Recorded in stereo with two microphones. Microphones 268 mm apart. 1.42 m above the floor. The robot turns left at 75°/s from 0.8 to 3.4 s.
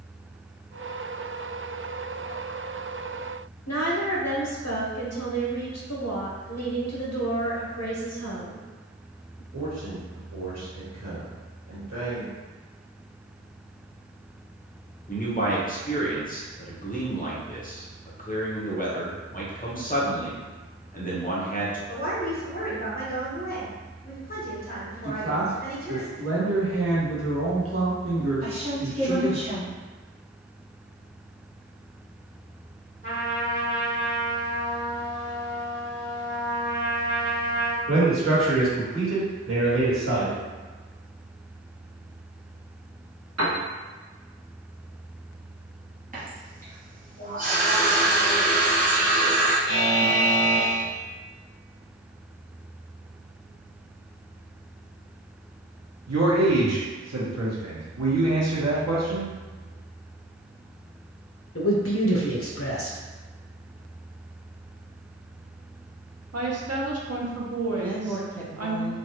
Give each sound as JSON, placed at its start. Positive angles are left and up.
{"t": 3.7, "sound": "a woman speaking", "side_deg": 70, "distance_m": 0.7}
{"t": 9.5, "sound": "a man speaking", "side_deg": -75, "distance_m": 1.5}
{"t": 15.1, "sound": "a man speaking", "side_deg": 30, "distance_m": 0.8}
{"t": 21.9, "sound": "a woman speaking", "side_deg": 35, "distance_m": 1.1}
{"t": 25.0, "sound": "a man speaking", "side_deg": -55, "distance_m": 1.0}
{"t": 28.4, "sound": "a woman speaking", "side_deg": -20, "distance_m": 1.0}
{"t": 33.0, "sound": "a trumpet", "side_deg": -45, "distance_m": 1.2}
{"t": 37.9, "sound": "a man speaking", "side_deg": -50, "distance_m": 1.4}
{"t": 43.4, "sound": "a piano", "side_deg": -70, "distance_m": 0.7}
{"t": 46.1, "sound": "a running tap", "side_deg": -30, "distance_m": 1.1}
{"t": 49.7, "sound": "a buzzer", "side_deg": -80, "distance_m": 1.1}
{"t": 56.1, "sound": "a man speaking", "side_deg": -75, "distance_m": 0.9}
{"t": 61.5, "sound": "a man speaking", "side_deg": 55, "distance_m": 0.7}
{"t": 66.3, "sound": "a woman speaking", "side_deg": -65, "distance_m": 0.6}
{"t": 67.8, "sound": "a woman speaking", "side_deg": 5, "distance_m": 0.7}